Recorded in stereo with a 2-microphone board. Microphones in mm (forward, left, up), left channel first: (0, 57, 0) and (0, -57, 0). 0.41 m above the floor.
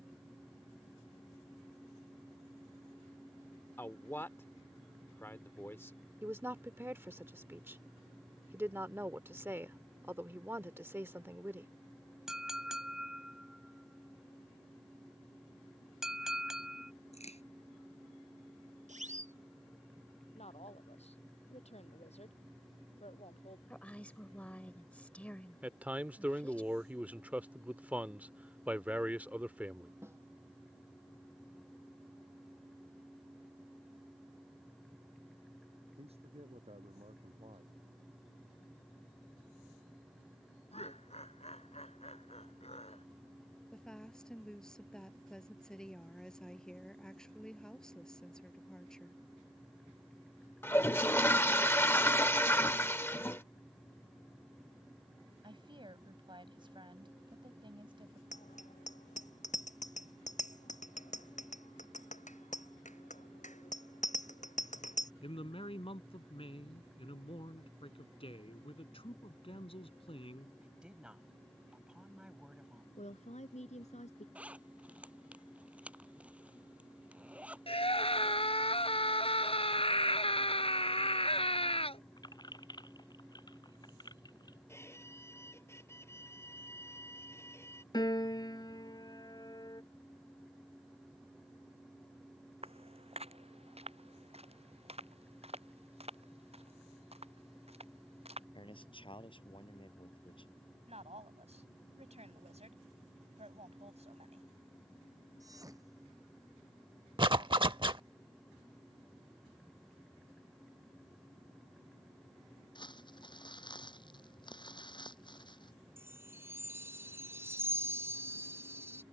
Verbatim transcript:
A what? Cried the voice. He was not prepared for such a speech. He did not know what to say, although he wanted to say something witty. Not all of us, returned the wizard, for it won't hold. Her eyes were wide and staring. At times during the war, he was entrusted with funds by various other families. Please forget what that remark implied. The fast and loose of that pleasant city are, as I hear, actually houseless since her departure. I fear, replied his friend, that the thing is difficult. In the merry month of May, in a morn at break of day, with a troop of damsels playing, it did not, upon my word of honor. Will five medium-sized be- Earnest, childish wonderment worth which. Not all of us, returned the wizard, for it won't hold so many.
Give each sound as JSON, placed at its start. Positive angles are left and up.
{"t": 3.8, "sound": "a man speaking", "side_deg": 20}
{"t": 6.2, "sound": "a woman speaking", "side_deg": -20}
{"t": 12.3, "sound": "a clink", "side_deg": -5}
{"t": 17.1, "sound": "a crack", "side_deg": 65}
{"t": 18.9, "sound": "a siren", "side_deg": -85}
{"t": 20.4, "sound": "a woman speaking", "side_deg": 60}
{"t": 23.7, "sound": "a woman speaking", "side_deg": 10}
{"t": 25.6, "sound": "a man speaking", "side_deg": -15}
{"t": 30.0, "sound": "a snare drum", "side_deg": -20}
{"t": 36.0, "sound": "a man speaking", "side_deg": -55}
{"t": 40.7, "sound": "laughter", "side_deg": 60}
{"t": 43.7, "sound": "a woman speaking", "side_deg": 5}
{"t": 50.6, "sound": "a toilet flushing", "side_deg": 20}
{"t": 55.4, "sound": "a woman speaking", "side_deg": -45}
{"t": 58.3, "sound": "a bicycle bell", "side_deg": 85}
{"t": 65.2, "sound": "a man speaking", "side_deg": 50}
{"t": 70.6, "sound": "a woman speaking", "side_deg": -10}
{"t": 73.0, "sound": "a woman speaking", "side_deg": 70}
{"t": 74.3, "sound": "a zipper", "side_deg": -10}
{"t": 77.7, "sound": "a scream", "side_deg": 50}
{"t": 82.2, "sound": "keys jangling", "side_deg": 35}
{"t": 84.7, "sound": "a violin", "side_deg": 20}
{"t": 87.9, "sound": "a piano", "side_deg": 35}
{"t": 92.6, "sound": "footsteps", "side_deg": -55}
{"t": 98.5, "sound": "a man speaking", "side_deg": 45}
{"t": 100.9, "sound": "a woman speaking", "side_deg": -65}
{"t": 105.4, "sound": "a thud", "side_deg": -30}
{"t": 107.2, "sound": "a zipper", "side_deg": -45}
{"t": 112.8, "sound": "crumpling", "side_deg": 40}
{"t": 116.0, "sound": "a chime", "side_deg": -20}